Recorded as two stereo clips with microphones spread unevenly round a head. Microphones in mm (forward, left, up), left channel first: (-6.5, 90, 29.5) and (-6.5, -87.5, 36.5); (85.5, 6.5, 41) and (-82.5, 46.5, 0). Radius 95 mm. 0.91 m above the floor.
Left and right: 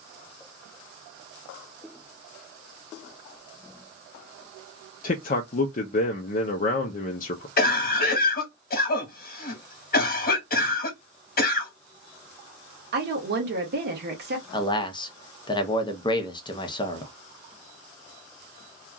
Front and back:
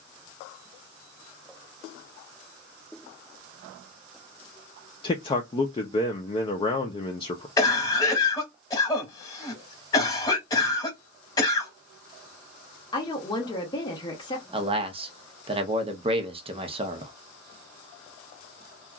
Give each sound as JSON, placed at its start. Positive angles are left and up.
{"t": 5.0, "sound": "a man speaking", "azimuth_deg": 55, "distance_m": 0.6}
{"t": 7.6, "sound": "a cough", "azimuth_deg": 65, "distance_m": 1.3}
{"t": 12.9, "sound": "a woman speaking", "azimuth_deg": -85, "distance_m": 1.3}
{"t": 14.5, "sound": "a man speaking", "azimuth_deg": 145, "distance_m": 0.8}